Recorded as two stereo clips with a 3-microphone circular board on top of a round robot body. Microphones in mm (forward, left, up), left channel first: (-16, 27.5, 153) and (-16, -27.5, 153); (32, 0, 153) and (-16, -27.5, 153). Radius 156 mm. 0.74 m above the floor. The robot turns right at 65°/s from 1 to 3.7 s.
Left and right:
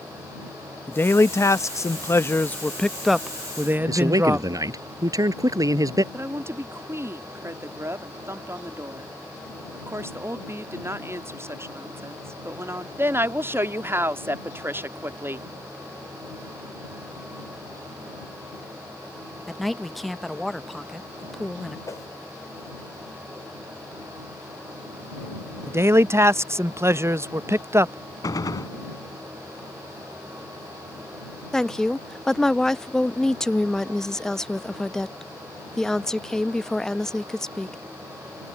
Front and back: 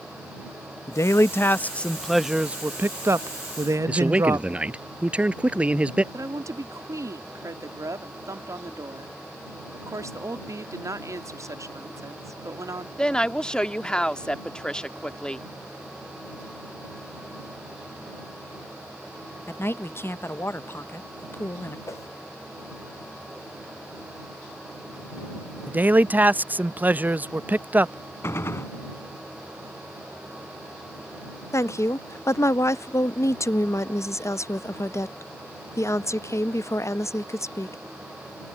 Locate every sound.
0.9 s a man speaking: 45° left; by 4.5 s 140° right
3.9 s a man speaking: 80° right
6.1 s a woman speaking: 130° right
13.0 s a woman speaking: 45° right
19.5 s a man speaking: straight ahead
21.9 s a whoosh: 60° left
25.7 s a man speaking: 100° right
28.2 s a gunshot: 75° left
31.5 s a woman speaking: 10° left